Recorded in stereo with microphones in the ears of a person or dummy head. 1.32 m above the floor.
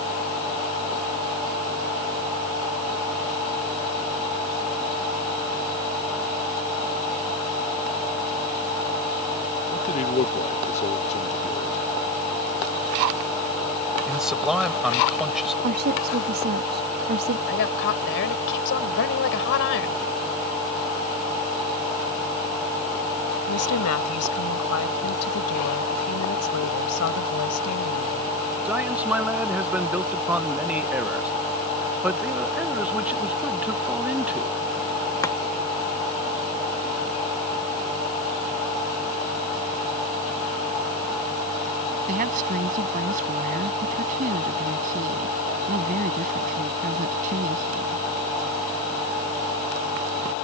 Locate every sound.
9.7 s a man speaking: 35° left (ahead or behind)
14.1 s a man speaking: centre (ahead or behind)
15.6 s a woman speaking: 45° right (ahead or behind)
17.5 s a woman speaking: 65° left (ahead or behind)
23.5 s a woman speaking: 80° left
28.6 s a man speaking: 5° right (ahead or behind)
35.2 s chopping: 15° left (ahead or behind)
42.1 s a woman speaking: 40° right (ahead or behind)